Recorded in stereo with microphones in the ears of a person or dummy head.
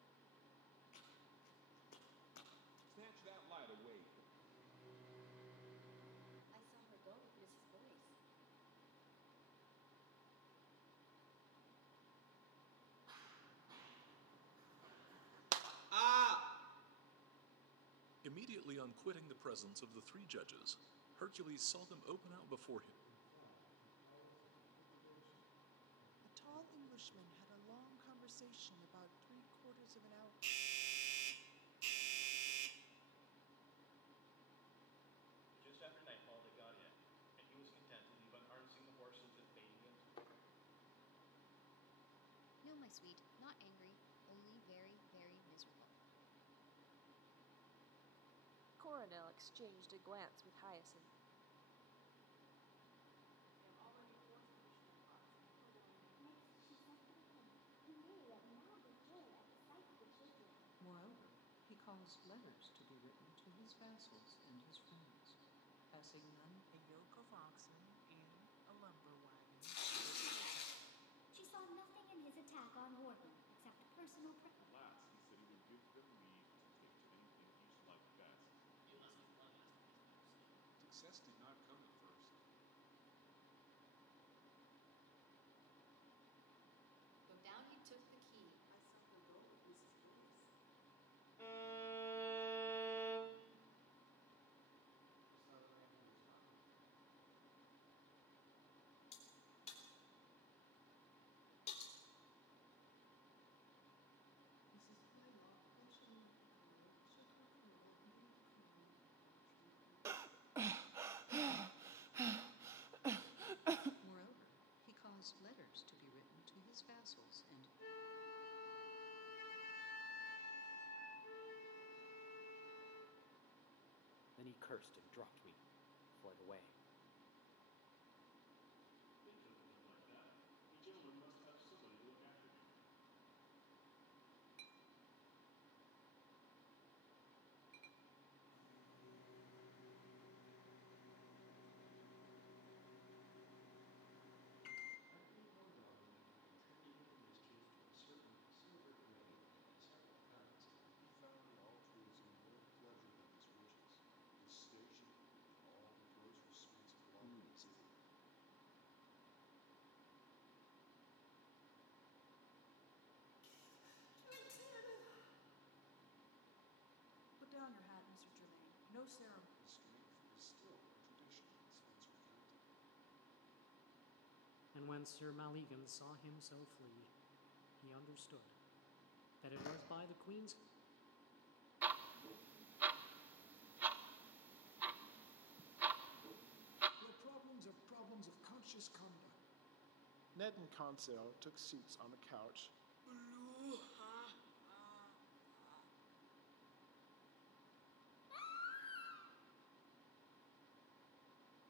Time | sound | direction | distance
0.9 | footsteps | 40° left (ahead or behind) | 4.5 m
2.9 | a man speaking | 30° right (ahead or behind) | 1.8 m
4.3 | a microwave | 5° right (ahead or behind) | 4 m
6.5 | a woman speaking | 35° right (ahead or behind) | 2.5 m
13.1 | running footsteps | 25° right (ahead or behind) | 3.5 m
15.5 | a scream | 45° right (ahead or behind) | 1.5 m
18.2 | a man speaking | 75° right (ahead or behind) | 0.9 m
23.0 | a man speaking | 75° left (ahead or behind) | 4.5 m
26.2 | a woman speaking | 85° right | 1.0 m
30.4 | an alarm | 60° right (ahead or behind) | 1.3 m
35.5 | a man speaking | 10° left (ahead or behind) | 5.5 m
40.2 | a thud | 25° left (ahead or behind) | 1.5 m
42.6 | a woman speaking | 65° left (ahead or behind) | 0.8 m
48.8 | a woman speaking | 20° right (ahead or behind) | 0.7 m
53.6 | a woman speaking | 40° right (ahead or behind) | 4.5 m
56.2 | a woman speaking | 20° left (ahead or behind) | 3.5 m
60.8 | a woman speaking | 30° left (ahead or behind) | 1.5 m
66.7 | a woman speaking | 60° right (ahead or behind) | 1.0 m
69.6 | tearing paper | 55° left (ahead or behind) | 3.5 m
71.3 | a woman speaking | 45° left (ahead or behind) | 2 m
74.6 | a man speaking | 45° left (ahead or behind) | 1.0 m
78.9 | a man speaking | 45° right (ahead or behind) | 9.5 m
80.8 | a man speaking | 20° right (ahead or behind) | 2.5 m
87.3 | a woman speaking | 65° right (ahead or behind) | 4.5 m
88.7 | a woman speaking | 85° left | 3.5 m
91.4 | a violin | 15° left (ahead or behind) | 1.3 m
95.3 | a man speaking | 55° right (ahead or behind) | 4.5 m
99.1 | a crack | 35° left (ahead or behind) | 4.5 m
104.7 | a woman speaking | 75° left (ahead or behind) | 6 m
110.0 | breathing | 15° right (ahead or behind) | 0.7 m
114.0 | a woman speaking | 50° left (ahead or behind) | 1.5 m
117.8 | a flute | 55° left (ahead or behind) | 4 m
124.4 | a man speaking | 35° left (ahead or behind) | 0.6 m
129.2 | a man speaking | 35° left (ahead or behind) | 4.5 m
134.6 | a clink | 35° right (ahead or behind) | 1.0 m
138.5 | a microwave | 50° left (ahead or behind) | 1.3 m
145.1 | a man speaking | 45° left (ahead or behind) | 10 m
151.0 | a man speaking | 35° left (ahead or behind) | 3.5 m
157.2 | a man speaking | 50° left (ahead or behind) | 0.6 m
163.4 | a sneeze | 65° left (ahead or behind) | 6 m
167.4 | a woman speaking | 65° left (ahead or behind) | 1.9 m
169.6 | a man speaking | 35° right (ahead or behind) | 3.5 m
174.7 | a man speaking | 80° left | 0.7 m
179.6 | a door slam | 70° left (ahead or behind) | 2.5 m
181.8 | ticking | 10° right (ahead or behind) | 0.8 m
187.0 | a man speaking | 70° left (ahead or behind) | 1.7 m
190.3 | a man speaking | 70° right (ahead or behind) | 1.0 m
193.1 | laughter | 65° right (ahead or behind) | 1.4 m
198.3 | a baby crying | 25° left (ahead or behind) | 0.9 m